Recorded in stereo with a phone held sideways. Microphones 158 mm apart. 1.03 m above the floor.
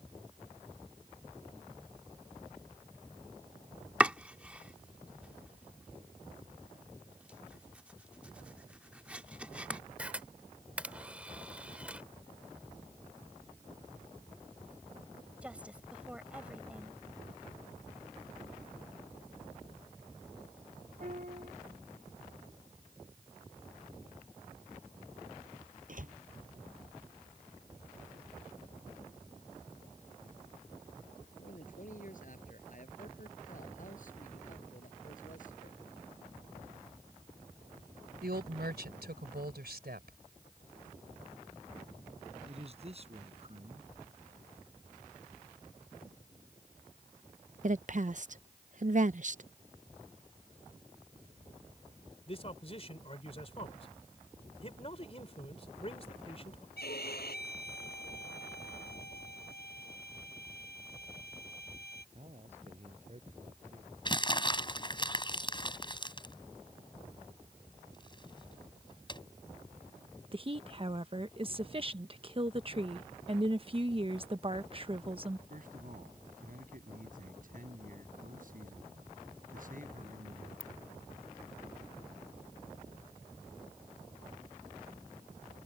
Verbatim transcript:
Justice before everything. Only twenty years after, I have heard her tell how sweet and comfortable that place was to her. The old merchant took a bolder step. It is this way, Colonel. It had passed and vanished. This opposition argues as follows. Hypnotic influence brings the patient on. How else could he interpret that too? The heat, however, is sufficient to kill the tree, and in a few years the bark shrivels and... First of all, Connecticut needs a ten-year cool season to save the land.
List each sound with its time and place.
4.0 s chopping: 10° right (ahead or behind)
10.0 s a camera shutter: 10° right (ahead or behind)
15.4 s a woman speaking: 10° right (ahead or behind)
21.0 s a piano: 60° right (ahead or behind)
25.9 s a door slam: 55° right (ahead or behind)
31.4 s a man speaking: 55° left (ahead or behind)
38.2 s a woman speaking: 85° right
42.5 s a man speaking: 40° right (ahead or behind)
47.6 s a woman speaking: 50° right (ahead or behind)
52.3 s a man speaking: 40° left (ahead or behind)
56.8 s a violin: 80° left
62.1 s a man speaking: 45° right (ahead or behind)
64.0 s crumpling: 30° left (ahead or behind)
70.3 s a woman speaking: 35° right (ahead or behind)
75.5 s a man speaking: 60° right (ahead or behind)
80.6 s a ringtone: 10° left (ahead or behind)